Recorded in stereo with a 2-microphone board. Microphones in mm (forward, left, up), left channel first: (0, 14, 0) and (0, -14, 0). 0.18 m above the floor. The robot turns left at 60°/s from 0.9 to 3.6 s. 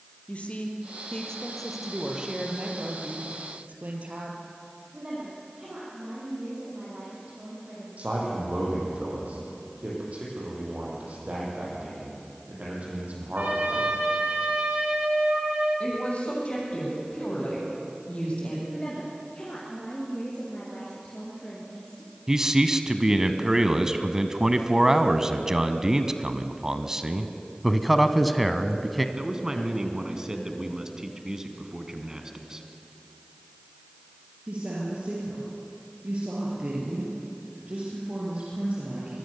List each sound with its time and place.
0.3 s a woman speaking: 50° left, 3.5 m; by 4.4 s 115° right, 3.5 m
4.9 s a woman speaking: 45° right (ahead or behind), 8.5 m
8.0 s a man speaking: 55° right (ahead or behind), 7.5 m
13.3 s a trumpet: 85° right, 8 m
15.8 s a woman speaking: 45° left (ahead or behind), 8.5 m
18.7 s a woman speaking: 25° left (ahead or behind), 3.5 m
22.3 s a man speaking: 20° right (ahead or behind), 1.1 m
27.6 s a man speaking: centre (ahead or behind), 1.1 m
29.1 s a man speaking: 20° right (ahead or behind), 2 m
34.5 s a woman speaking: 45° right (ahead or behind), 4.5 m